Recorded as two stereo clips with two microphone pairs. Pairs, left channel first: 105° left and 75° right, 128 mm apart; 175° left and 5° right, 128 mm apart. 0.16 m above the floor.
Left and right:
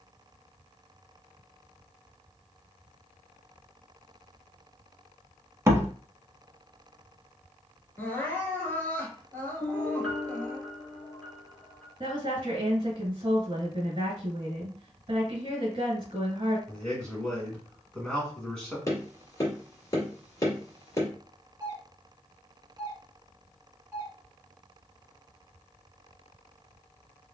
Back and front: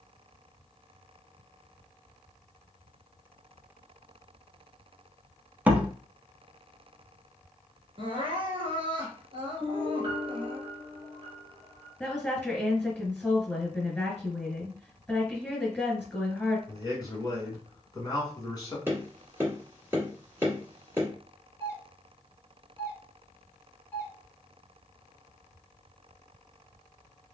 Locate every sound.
5.7 s a door slam: 60° right, 0.7 m
8.0 s crying: 35° left, 1.4 m
9.6 s a piano: 15° left, 2 m
12.0 s a woman speaking: 115° right, 2.0 m
16.7 s a man speaking: straight behind, 1.9 m
18.9 s tapping: 55° left, 1.8 m
21.6 s a doorbell: 135° right, 1.7 m